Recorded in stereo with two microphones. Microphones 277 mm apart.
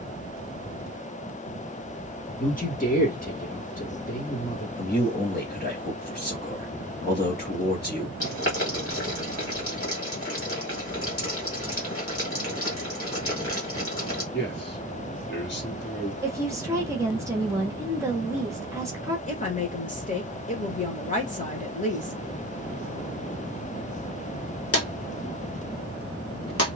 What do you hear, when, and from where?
2.4 s a man speaking: 30° left (ahead or behind), 1.6 m
4.8 s a man speaking: 30° left (ahead or behind), 1.8 m
8.2 s boiling: 50° left (ahead or behind), 2.5 m
14.3 s a man speaking: 35° left (ahead or behind), 2.0 m
16.2 s a woman speaking: 10° right (ahead or behind), 1.1 m
19.3 s a woman speaking: 25° left (ahead or behind), 1.5 m
24.7 s a drawer: 50° left (ahead or behind), 1.2 m